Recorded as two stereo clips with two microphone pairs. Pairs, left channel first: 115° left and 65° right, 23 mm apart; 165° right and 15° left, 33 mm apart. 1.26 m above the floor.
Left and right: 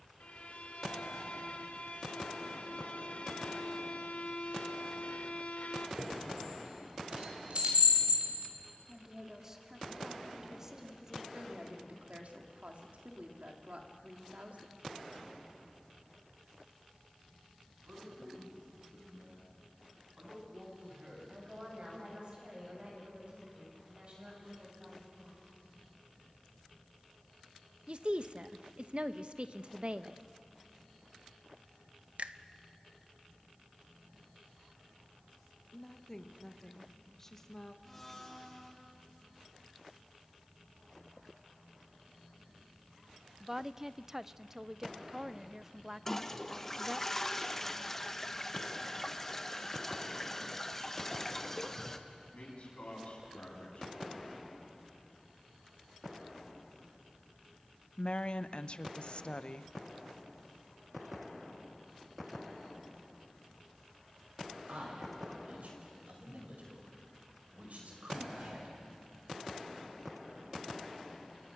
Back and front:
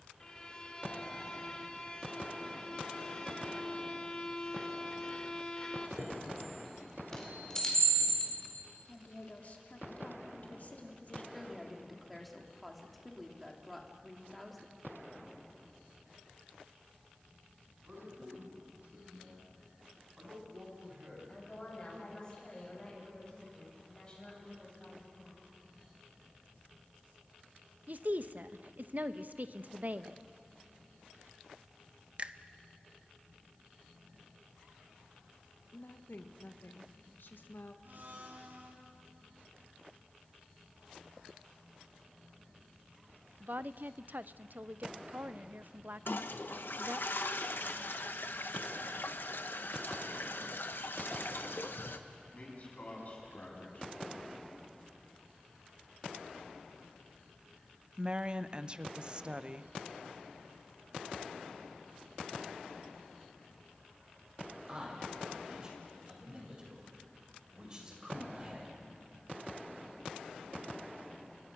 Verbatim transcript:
And yellows have found electricity. The periodic declares a positively that brought three thousand. Nagawa na ang mas kayo na ito National Interest. You see, sir, it's no use speaking to the bailiff. Nothing, nothing. She smiled. The body can't be touched until we get the coroner here from Black Rock. Meets cost records. Marion entered the study.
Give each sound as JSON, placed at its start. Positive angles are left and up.
{"t": 0.2, "sound": "a violin", "azimuth_deg": 135, "distance_m": 1.5}
{"t": 6.0, "sound": "a chime", "azimuth_deg": -90, "distance_m": 4.5}
{"t": 8.9, "sound": "a woman speaking", "azimuth_deg": -125, "distance_m": 2.5}
{"t": 11.3, "sound": "a woman speaking", "azimuth_deg": -75, "distance_m": 2.5}
{"t": 17.9, "sound": "a man speaking", "azimuth_deg": -40, "distance_m": 10.0}
{"t": 21.3, "sound": "a woman speaking", "azimuth_deg": -100, "distance_m": 9.0}
{"t": 27.9, "sound": "a woman speaking", "azimuth_deg": -20, "distance_m": 0.9}
{"t": 32.2, "sound": "a finger snap", "azimuth_deg": -35, "distance_m": 0.7}
{"t": 35.7, "sound": "a woman speaking", "azimuth_deg": -170, "distance_m": 1.6}
{"t": 37.8, "sound": "a blender", "azimuth_deg": 40, "distance_m": 3.5}
{"t": 43.4, "sound": "a woman speaking", "azimuth_deg": 10, "distance_m": 0.5}
{"t": 46.1, "sound": "a toilet flushing", "azimuth_deg": -165, "distance_m": 1.1}
{"t": 52.3, "sound": "a man speaking", "azimuth_deg": 155, "distance_m": 7.5}
{"t": 58.0, "sound": "a woman speaking", "azimuth_deg": 80, "distance_m": 0.8}
{"t": 64.7, "sound": "a man speaking", "azimuth_deg": -50, "distance_m": 6.0}